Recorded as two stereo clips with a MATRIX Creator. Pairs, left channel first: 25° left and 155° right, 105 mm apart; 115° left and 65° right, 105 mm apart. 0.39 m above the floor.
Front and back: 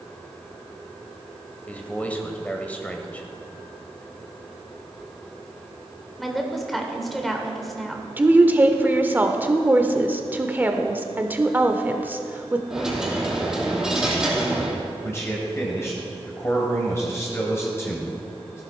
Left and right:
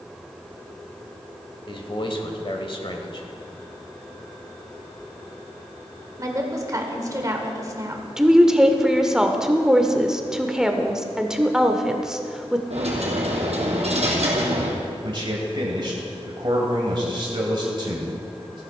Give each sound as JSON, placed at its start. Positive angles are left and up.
{"t": 1.7, "sound": "a man speaking", "azimuth_deg": 95, "distance_m": 1.5}
{"t": 6.2, "sound": "a woman speaking", "azimuth_deg": -65, "distance_m": 1.3}
{"t": 8.2, "sound": "a woman speaking", "azimuth_deg": -140, "distance_m": 0.9}
{"t": 12.7, "sound": "a dropped coin", "azimuth_deg": -75, "distance_m": 3.0}
{"t": 15.0, "sound": "a man speaking", "azimuth_deg": -35, "distance_m": 1.8}